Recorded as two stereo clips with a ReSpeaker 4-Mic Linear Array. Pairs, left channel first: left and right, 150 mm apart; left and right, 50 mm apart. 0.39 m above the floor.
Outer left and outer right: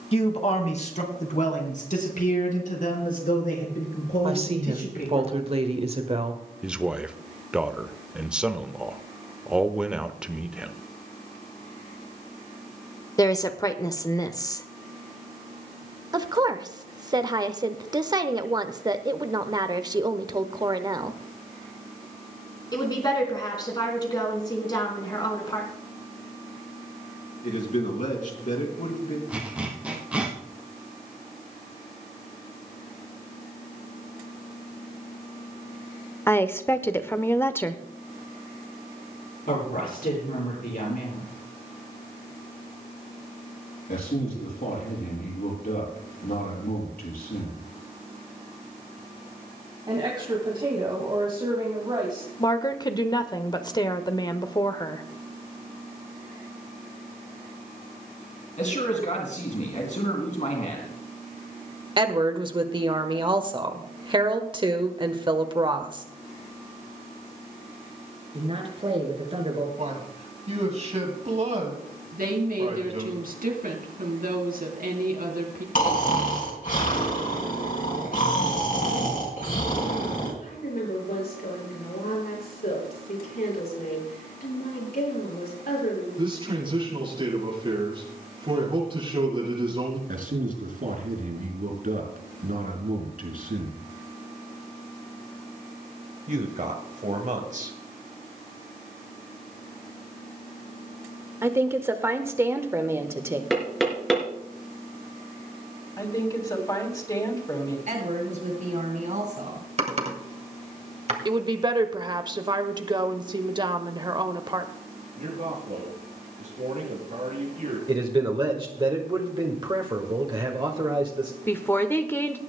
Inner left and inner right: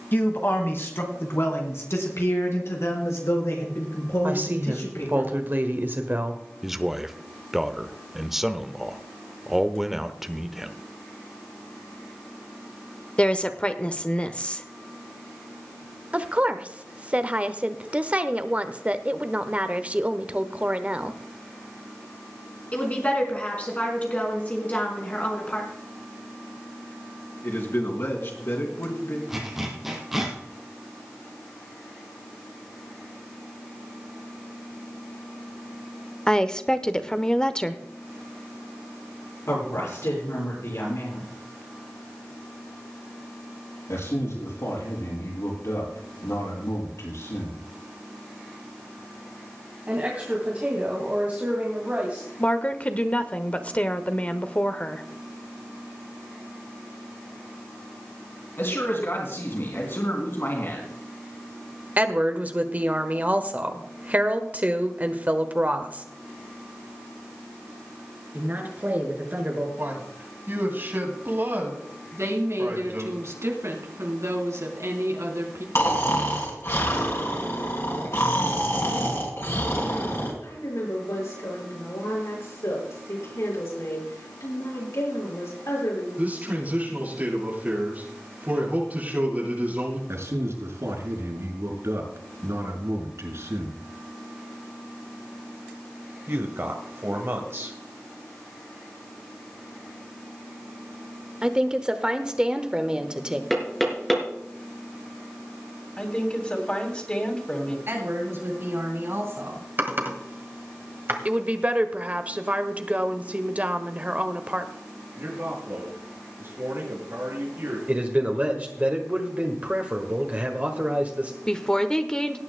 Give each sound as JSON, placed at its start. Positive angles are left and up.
{"t": 0.1, "sound": "a man speaking", "side_deg": 40, "distance_m": 2.0}
{"t": 4.2, "sound": "a woman speaking", "side_deg": -40, "distance_m": 1.4}
{"t": 6.6, "sound": "a man speaking", "side_deg": -5, "distance_m": 0.8}
{"t": 13.2, "sound": "a woman speaking", "side_deg": 25, "distance_m": 0.9}
{"t": 16.1, "sound": "a woman speaking", "side_deg": -25, "distance_m": 0.8}
{"t": 22.7, "sound": "a woman speaking", "side_deg": 25, "distance_m": 4.0}
{"t": 27.4, "sound": "a man speaking", "side_deg": 60, "distance_m": 3.5}
{"t": 29.3, "sound": "a zipper", "side_deg": -10, "distance_m": 3.5}
{"t": 36.3, "sound": "a woman speaking", "side_deg": 15, "distance_m": 0.8}
{"t": 39.5, "sound": "a woman speaking", "side_deg": 70, "distance_m": 8.5}
{"t": 43.9, "sound": "a man speaking", "side_deg": 80, "distance_m": 8.0}
{"t": 49.9, "sound": "a woman speaking", "side_deg": -30, "distance_m": 2.5}
{"t": 52.4, "sound": "a woman speaking", "side_deg": 30, "distance_m": 1.0}
{"t": 58.6, "sound": "a man speaking", "side_deg": 50, "distance_m": 3.5}
{"t": 62.0, "sound": "a woman speaking", "side_deg": -30, "distance_m": 1.3}
{"t": 68.3, "sound": "a man speaking", "side_deg": -40, "distance_m": 4.5}
{"t": 69.8, "sound": "a man speaking", "side_deg": -50, "distance_m": 3.5}
{"t": 72.1, "sound": "a woman speaking", "side_deg": -70, "distance_m": 3.0}
{"t": 75.8, "sound": "snoring", "side_deg": 60, "distance_m": 4.0}
{"t": 80.4, "sound": "a woman speaking", "side_deg": 80, "distance_m": 8.0}
{"t": 86.2, "sound": "a man speaking", "side_deg": -35, "distance_m": 7.5}
{"t": 90.1, "sound": "a man speaking", "side_deg": -70, "distance_m": 5.0}
{"t": 96.3, "sound": "a man speaking", "side_deg": -55, "distance_m": 1.7}
{"t": 101.4, "sound": "a woman speaking", "side_deg": -15, "distance_m": 1.2}
{"t": 103.5, "sound": "knocking", "side_deg": 0, "distance_m": 4.0}
{"t": 106.0, "sound": "a woman speaking", "side_deg": 25, "distance_m": 3.0}
{"t": 107.9, "sound": "a woman speaking", "side_deg": -55, "distance_m": 7.5}
{"t": 109.8, "sound": "typing on a keyboard", "side_deg": -45, "distance_m": 1.8}
{"t": 111.2, "sound": "a woman speaking", "side_deg": -30, "distance_m": 1.1}
{"t": 115.2, "sound": "a man speaking", "side_deg": -55, "distance_m": 5.5}
{"t": 117.9, "sound": "a man speaking", "side_deg": -30, "distance_m": 1.5}
{"t": 121.5, "sound": "a woman speaking", "side_deg": 15, "distance_m": 1.0}